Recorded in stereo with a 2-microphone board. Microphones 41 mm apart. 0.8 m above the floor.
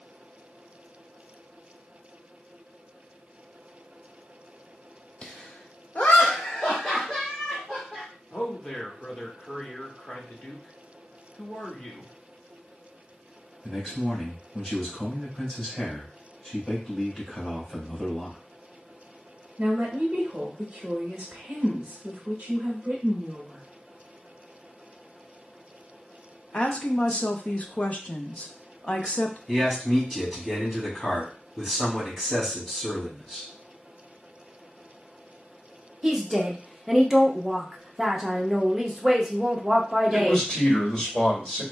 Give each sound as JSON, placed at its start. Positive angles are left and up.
{"t": 5.2, "sound": "laughter", "side_deg": 25, "distance_m": 1.5}
{"t": 8.3, "sound": "a man speaking", "side_deg": 25, "distance_m": 1.3}
{"t": 13.6, "sound": "a man speaking", "side_deg": 20, "distance_m": 1.8}
{"t": 19.6, "sound": "a woman speaking", "side_deg": -20, "distance_m": 1.2}
{"t": 26.5, "sound": "a woman speaking", "side_deg": 30, "distance_m": 0.5}
{"t": 29.5, "sound": "a man speaking", "side_deg": 10, "distance_m": 1.9}
{"t": 36.0, "sound": "a woman speaking", "side_deg": -10, "distance_m": 0.8}
{"t": 40.1, "sound": "a man speaking", "side_deg": 20, "distance_m": 1.5}